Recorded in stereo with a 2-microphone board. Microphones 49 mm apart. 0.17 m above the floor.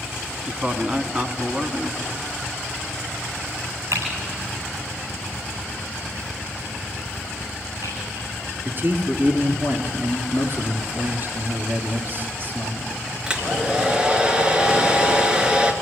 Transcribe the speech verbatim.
You got an uncomfortable working. The teeth were even in point, and most of them flamed and had red lips.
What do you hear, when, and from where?
0.5 s a man speaking: 20° right (ahead or behind), 1.8 m
3.9 s typing on a keyboard: 70° right (ahead or behind), 9.5 m
8.7 s a man speaking: 40° right (ahead or behind), 3.5 m
13.3 s a hair dryer: 15° right (ahead or behind), 2.5 m